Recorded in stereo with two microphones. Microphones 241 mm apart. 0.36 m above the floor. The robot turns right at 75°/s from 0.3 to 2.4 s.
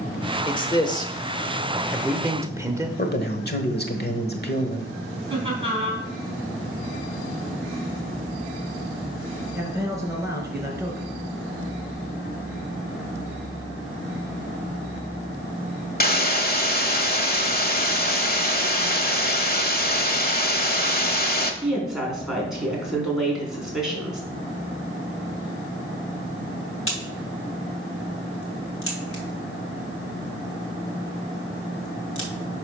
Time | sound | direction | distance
0.5 | a man speaking | 20° left (ahead or behind) | 0.9 m
3.0 | a man speaking | 45° left (ahead or behind) | 1.2 m
5.3 | laughter | 25° right (ahead or behind) | 2.5 m
9.5 | a man speaking | 10° right (ahead or behind) | 4 m
16.0 | a hiss | 40° left (ahead or behind) | 1.0 m
21.6 | a woman speaking | centre (ahead or behind) | 3.5 m
26.9 | a crack | 60° left (ahead or behind) | 2.5 m